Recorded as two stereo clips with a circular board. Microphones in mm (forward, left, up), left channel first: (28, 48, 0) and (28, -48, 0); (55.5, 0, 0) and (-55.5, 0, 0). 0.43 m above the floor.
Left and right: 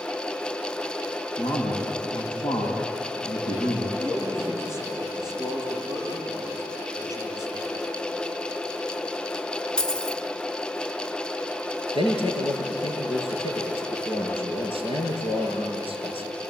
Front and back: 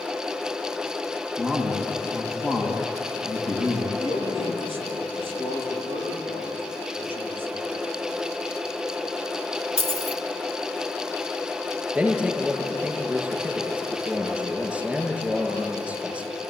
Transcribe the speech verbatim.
Then you take a look at the individual certificates before you and scan the draw and discuss.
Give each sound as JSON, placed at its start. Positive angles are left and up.
{"t": 1.4, "sound": "a man speaking", "azimuth_deg": 80, "distance_m": 4.0}
{"t": 4.0, "sound": "a man speaking", "azimuth_deg": 35, "distance_m": 9.0}
{"t": 9.8, "sound": "a dropped coin", "azimuth_deg": 10, "distance_m": 1.9}
{"t": 11.9, "sound": "a man speaking", "azimuth_deg": 100, "distance_m": 7.0}